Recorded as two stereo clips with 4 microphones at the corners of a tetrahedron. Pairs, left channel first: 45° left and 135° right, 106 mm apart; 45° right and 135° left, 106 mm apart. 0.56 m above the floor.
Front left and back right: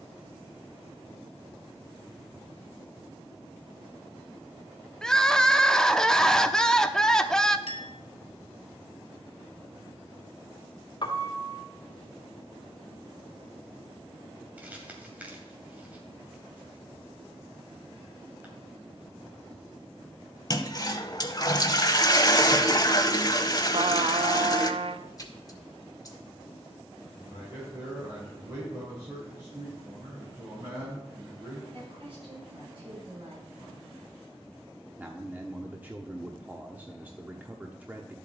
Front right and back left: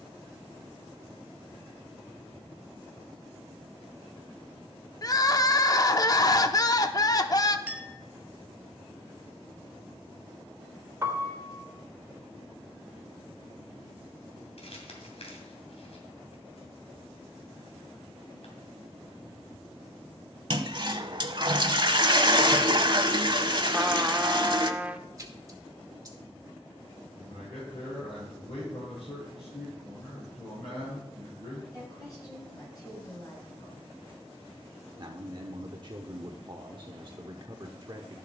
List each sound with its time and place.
5.0 s crying: 35° right, 0.5 m
7.7 s a clink: 60° left, 1.4 m
11.0 s a piano: 75° left, 1.3 m
14.6 s crumpling: 60° right, 2.5 m
20.5 s a toilet flushing: 95° left, 0.7 m
23.7 s a trumpet: 150° right, 0.5 m
25.2 s a splash: 90° left, 1.4 m
27.2 s a man speaking: 80° right, 6 m
31.7 s a woman speaking: 95° right, 6 m
35.0 s a man speaking: 155° left, 0.9 m